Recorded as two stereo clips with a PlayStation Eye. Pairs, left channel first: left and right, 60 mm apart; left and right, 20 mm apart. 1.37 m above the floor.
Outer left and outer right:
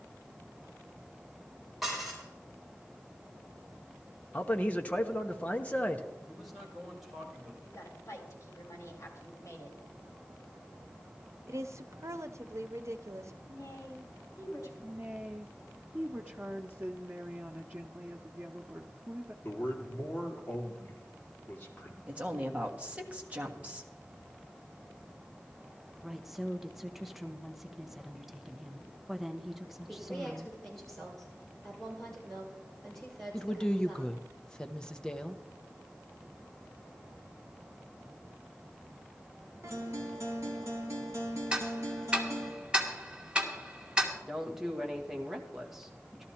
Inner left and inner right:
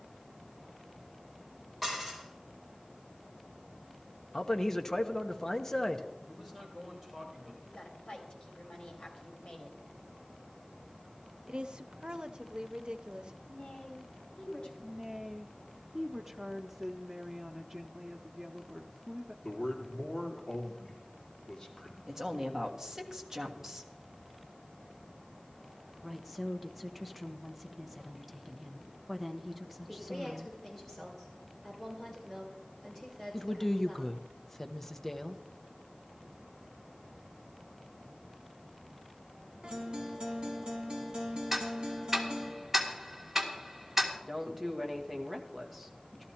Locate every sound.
1.8 s dishes clattering: 5° right (ahead or behind), 4 m
4.3 s a man speaking: 25° left (ahead or behind), 1.0 m
6.2 s a man speaking: centre (ahead or behind), 4 m
7.6 s a woman speaking: 50° left (ahead or behind), 3.5 m
11.5 s a woman speaking: 55° right (ahead or behind), 0.7 m
13.4 s a woman speaking: 55° left (ahead or behind), 4 m
14.8 s a woman speaking: 25° right (ahead or behind), 0.6 m
19.4 s a man speaking: 30° left (ahead or behind), 2.5 m
22.1 s a woman speaking: 25° right (ahead or behind), 1.5 m
26.0 s a woman speaking: 5° right (ahead or behind), 1.2 m
29.9 s a woman speaking: 5° left (ahead or behind), 6.5 m
33.3 s a woman speaking: 15° left (ahead or behind), 0.7 m
39.6 s a guitar: 50° right (ahead or behind), 3 m
41.5 s ticking: 15° right (ahead or behind), 1.6 m
44.2 s a woman speaking: 5° right (ahead or behind), 1.7 m